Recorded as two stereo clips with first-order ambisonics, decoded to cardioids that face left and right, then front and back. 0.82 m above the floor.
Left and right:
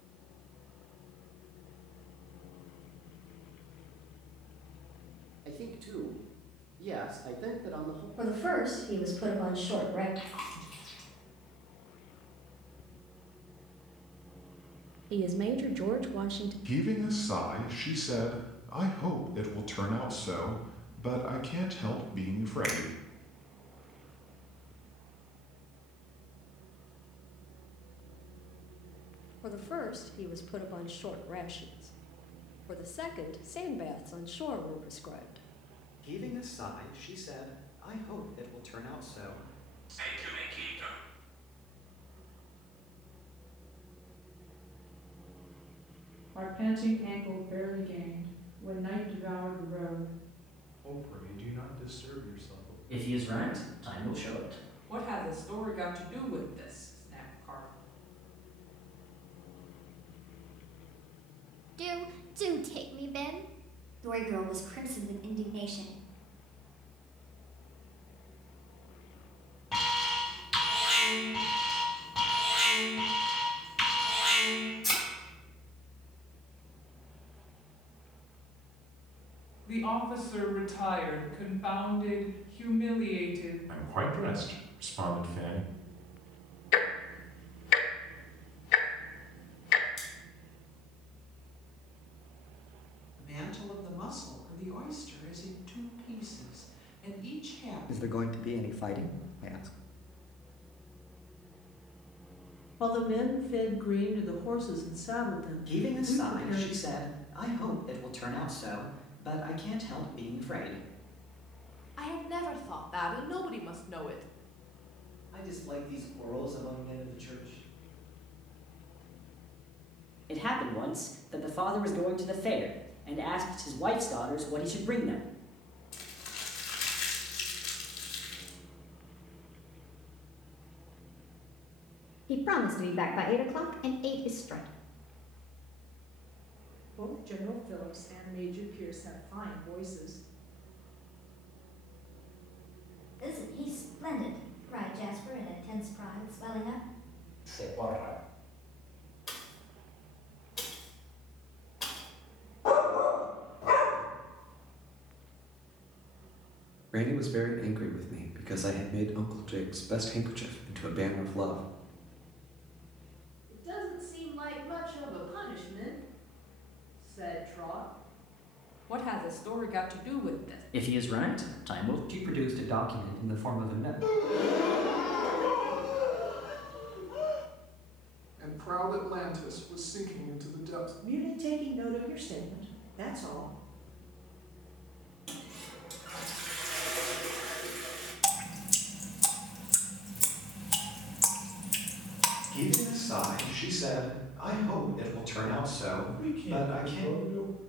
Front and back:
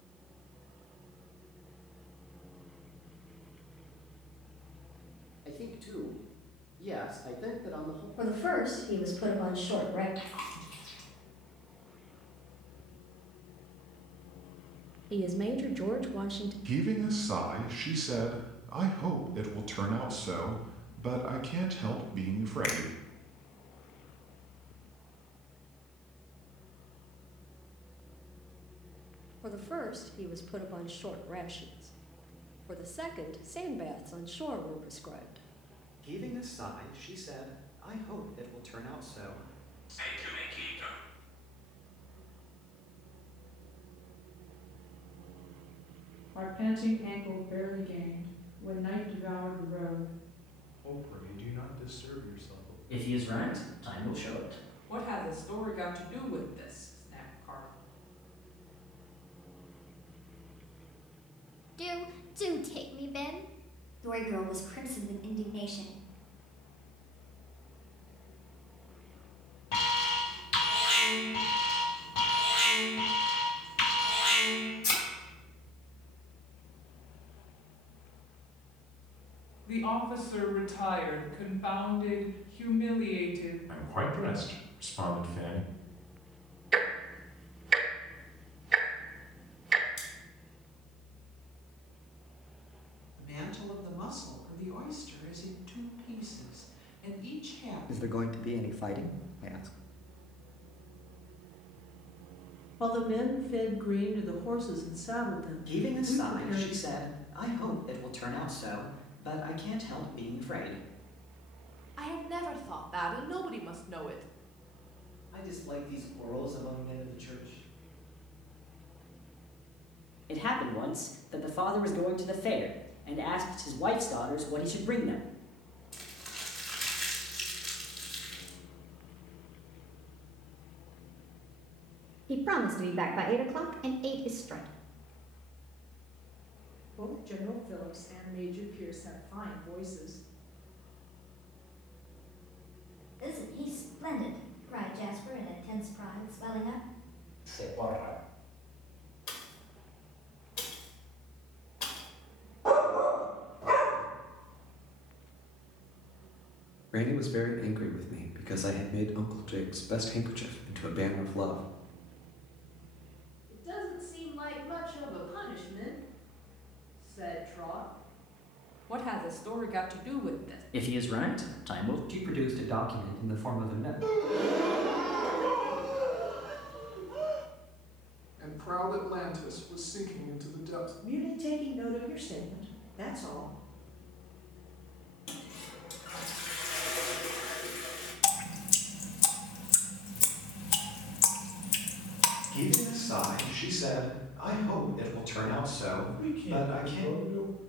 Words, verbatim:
I think too. Yes, I think that on the whole... For the first, he was put upon short rest. He is Major George Washington. Heaving a sigh, she said, I hope it will turn out so, but I can't help being afraid. For the first, he was put upon short rations. For the second, sand baths on shore were prescribed. Heaving a sigh, she said, I hope it will turn out so. Say to me, Keaton. Our panting ankle barely gained, when night devoured the road. Oh, pray, do not disturb yourself. If he is right, time will show it. What has the story got to do with this? Snapped Carl. Do, do take me, Ben. The Grey Girl was crimson with indignation. The officer retired, confounded, humiliated. I'm quite dressed, responded Fanny. The mantle of the mussel or the oyster is in two pieces, and each half... Is there going to be any fighting? I asked. While the men fed grain to the horses and saddled them... Heaving a sigh, she said, I hope it will turn out so, but I can't help being afraid. I have never thought that, and nobody must know it. I dislike these quarrels among men of the church. It happened once that the father was going to the fair and asked his wife's daughters what he should bring them. He promised to be back by eight o'clock and ate his strike. Both General Phillips and Major Pierce have fine voices. Isn't he splendid? Cried Jasper in a tense pride, swelling up. Se porra. Randy was very angry with me because I had made Uncle Jake's best handkerchief into a banner of love. It doesn't seem like much of a punishment, said Trot. What has the story got to do with this? If he is right, time will. She produced a document in the form of a memo. And proud Atlantis was sinking into the depths. Merely taking note of your statement, that's all. Giving a sigh, she said, I hope it will turn out so, but I can't...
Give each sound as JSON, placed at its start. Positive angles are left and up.
{"t": 5.5, "sound": "a man speaking", "azimuth_deg": -65, "distance_m": 0.9}
{"t": 8.2, "sound": "a woman speaking", "azimuth_deg": -10, "distance_m": 1.7}
{"t": 10.2, "sound": "chewing", "azimuth_deg": 20, "distance_m": 2.5}
{"t": 15.1, "sound": "a woman speaking", "azimuth_deg": -100, "distance_m": 0.7}
{"t": 16.6, "sound": "a man speaking", "azimuth_deg": 160, "distance_m": 1.0}
{"t": 22.6, "sound": "a finger snap", "azimuth_deg": -10, "distance_m": 1.1}
{"t": 29.4, "sound": "a woman speaking", "azimuth_deg": 85, "distance_m": 0.6}
{"t": 36.0, "sound": "a man speaking", "azimuth_deg": 80, "distance_m": 1.4}
{"t": 39.9, "sound": "whispering", "azimuth_deg": -30, "distance_m": 1.2}
{"t": 46.4, "sound": "a woman speaking", "azimuth_deg": -10, "distance_m": 1.2}
{"t": 50.8, "sound": "a man speaking", "azimuth_deg": -5, "distance_m": 2.0}
{"t": 52.9, "sound": "a man speaking", "azimuth_deg": -5, "distance_m": 2.5}
{"t": 54.9, "sound": "a woman speaking", "azimuth_deg": -10, "distance_m": 2.5}
{"t": 61.8, "sound": "a woman speaking", "azimuth_deg": -60, "distance_m": 0.6}
{"t": 64.0, "sound": "a woman speaking", "azimuth_deg": -55, "distance_m": 1.7}
{"t": 69.7, "sound": "an alarm", "azimuth_deg": 10, "distance_m": 2.5}
{"t": 74.8, "sound": "a thud", "azimuth_deg": 10, "distance_m": 1.8}
{"t": 79.7, "sound": "a woman speaking", "azimuth_deg": 30, "distance_m": 1.9}
{"t": 83.7, "sound": "a man speaking", "azimuth_deg": -60, "distance_m": 2.0}
{"t": 86.7, "sound": "ticking", "azimuth_deg": 105, "distance_m": 0.7}
{"t": 90.0, "sound": "scissors", "azimuth_deg": 35, "distance_m": 2.5}
{"t": 93.2, "sound": "a woman speaking", "azimuth_deg": 35, "distance_m": 3.0}
{"t": 97.9, "sound": "a man speaking", "azimuth_deg": 50, "distance_m": 0.8}
{"t": 102.8, "sound": "a woman speaking", "azimuth_deg": 65, "distance_m": 1.2}
{"t": 105.7, "sound": "a man speaking", "azimuth_deg": 25, "distance_m": 1.8}
{"t": 112.0, "sound": "a woman speaking", "azimuth_deg": 105, "distance_m": 0.8}
{"t": 115.3, "sound": "a man speaking", "azimuth_deg": -5, "distance_m": 3.5}
{"t": 120.3, "sound": "a man speaking", "azimuth_deg": 5, "distance_m": 1.1}
{"t": 125.9, "sound": "crumpling", "azimuth_deg": 75, "distance_m": 1.5}
{"t": 132.3, "sound": "a woman speaking", "azimuth_deg": 110, "distance_m": 0.7}
{"t": 137.0, "sound": "a woman speaking", "azimuth_deg": -70, "distance_m": 1.1}
{"t": 143.2, "sound": "a woman speaking", "azimuth_deg": 20, "distance_m": 3.0}
{"t": 147.5, "sound": "a man speaking", "azimuth_deg": 15, "distance_m": 2.5}
{"t": 149.3, "sound": "a pop", "azimuth_deg": 20, "distance_m": 1.2}
{"t": 152.7, "sound": "a shout", "azimuth_deg": 80, "distance_m": 1.3}
{"t": 156.9, "sound": "a man speaking", "azimuth_deg": -5, "distance_m": 1.3}
{"t": 163.5, "sound": "a woman speaking", "azimuth_deg": -40, "distance_m": 2.5}
{"t": 168.9, "sound": "a woman speaking", "azimuth_deg": 80, "distance_m": 1.1}
{"t": 170.7, "sound": "a man speaking", "azimuth_deg": 55, "distance_m": 0.7}
{"t": 172.1, "sound": "a man speaking", "azimuth_deg": -90, "distance_m": 1.7}
{"t": 174.0, "sound": "a gasp", "azimuth_deg": 95, "distance_m": 1.2}
{"t": 178.4, "sound": "a woman speaking", "azimuth_deg": -45, "distance_m": 2.0}
{"t": 181.0, "sound": "a man speaking", "azimuth_deg": -70, "distance_m": 1.4}
{"t": 185.3, "sound": "a toilet flushing", "azimuth_deg": -15, "distance_m": 1.2}
{"t": 188.2, "sound": "dripping", "azimuth_deg": 10, "distance_m": 0.7}
{"t": 192.5, "sound": "a man speaking", "azimuth_deg": -5, "distance_m": 3.5}
{"t": 196.0, "sound": "a man speaking", "azimuth_deg": 15, "distance_m": 2.5}